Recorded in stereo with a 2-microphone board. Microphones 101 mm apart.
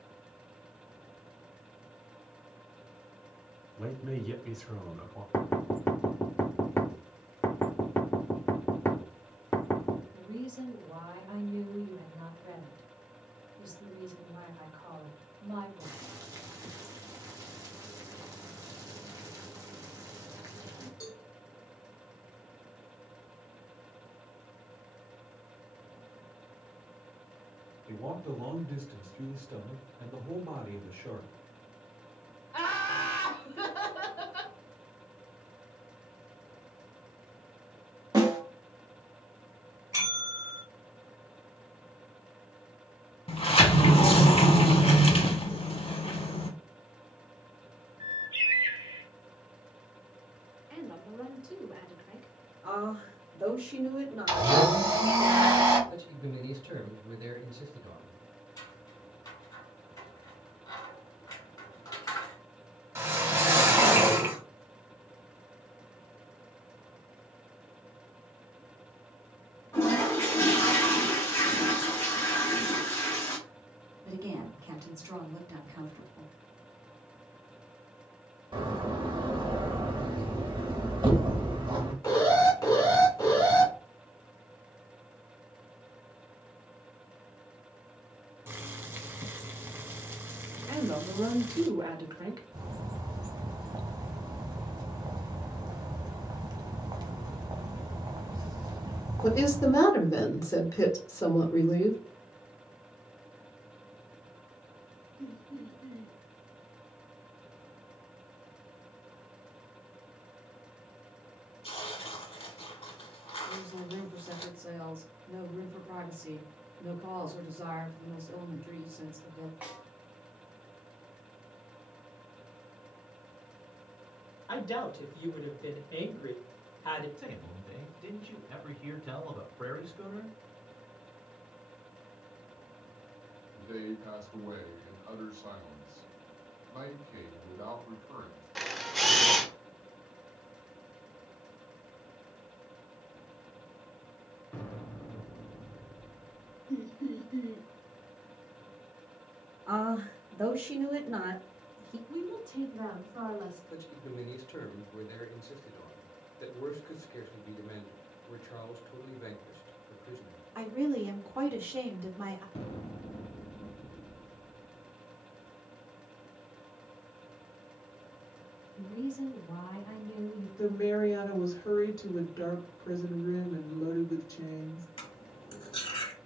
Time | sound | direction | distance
3.8 | a man speaking | centre (ahead or behind) | 1.0 m
5.3 | knocking | 25° left (ahead or behind) | 0.6 m
10.1 | a woman speaking | 50° right (ahead or behind) | 1.3 m
15.8 | boiling | 35° right (ahead or behind) | 1.0 m
21.0 | a cowbell | 35° left (ahead or behind) | 1.5 m
27.9 | a man speaking | 30° right (ahead or behind) | 1.2 m
32.5 | laughter | 25° left (ahead or behind) | 1.4 m
38.1 | a snare drum | 40° right (ahead or behind) | 1.2 m
39.9 | a bell | 35° right (ahead or behind) | 1.6 m
43.3 | a sliding door | 70° left (ahead or behind) | 0.6 m
48.0 | a bird | 45° right (ahead or behind) | 0.8 m
50.7 | a woman speaking | 10° right (ahead or behind) | 1.3 m
52.6 | a woman speaking | 20° right (ahead or behind) | 1.5 m
54.3 | a blender | 45° right (ahead or behind) | 1.9 m
55.9 | a man speaking | 45° right (ahead or behind) | 2 m
58.6 | scissors | 35° left (ahead or behind) | 1.7 m
63.0 | a whoosh | 25° right (ahead or behind) | 1.1 m
69.7 | a toilet flushing | 25° left (ahead or behind) | 2.0 m
74.0 | a woman speaking | 35° right (ahead or behind) | 1.8 m
78.5 | a door slam | 55° right (ahead or behind) | 1.2 m
82.0 | an alarm | 40° left (ahead or behind) | 2 m
88.5 | boiling | 25° right (ahead or behind) | 0.7 m
90.7 | a woman speaking | 40° right (ahead or behind) | 1.0 m
92.5 | a bird | 45° right (ahead or behind) | 0.8 m
99.2 | a woman speaking | 30° left (ahead or behind) | 1.0 m
105.2 | laughter | 45° right (ahead or behind) | 1.8 m
111.6 | tearing paper | 75° left (ahead or behind) | 1.3 m
113.5 | a woman speaking | 20° right (ahead or behind) | 0.8 m
119.6 | a snare drum | 15° right (ahead or behind) | 1.5 m
124.5 | a woman speaking | 40° left (ahead or behind) | 1.1 m
127.2 | a man speaking | 15° right (ahead or behind) | 1.5 m
133.6 | a man speaking | 35° right (ahead or behind) | 1.4 m
138.6 | a camera shutter | centre (ahead or behind) | 0.7 m
144.5 | an explosion | 20° left (ahead or behind) | 1.0 m
146.7 | laughter | 40° right (ahead or behind) | 1.8 m
149.7 | a woman speaking | 20° right (ahead or behind) | 0.8 m
152.1 | a woman speaking | 45° right (ahead or behind) | 2 m
153.7 | a man speaking | 30° left (ahead or behind) | 0.8 m
160.6 | a woman speaking | 20° right (ahead or behind) | 0.8 m
162.6 | an explosion | 70° left (ahead or behind) | 0.7 m
168.8 | a woman speaking | 45° left (ahead or behind) | 1.8 m
170.6 | a woman speaking | 40° left (ahead or behind) | 1.6 m
175.0 | cutlery clinking | 65° left (ahead or behind) | 1.1 m